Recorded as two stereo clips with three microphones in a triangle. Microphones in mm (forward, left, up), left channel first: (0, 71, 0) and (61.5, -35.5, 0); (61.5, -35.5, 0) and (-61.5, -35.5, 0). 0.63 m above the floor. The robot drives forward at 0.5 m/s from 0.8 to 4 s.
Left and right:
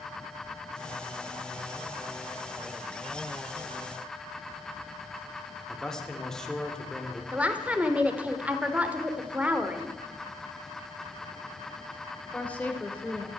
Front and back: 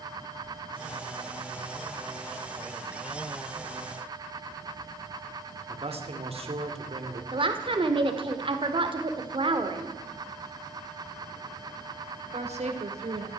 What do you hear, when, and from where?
5.7 s a man speaking: 155° right, 2 m
7.3 s a woman speaking: 140° right, 1.6 m
12.3 s a woman speaking: 160° right, 2 m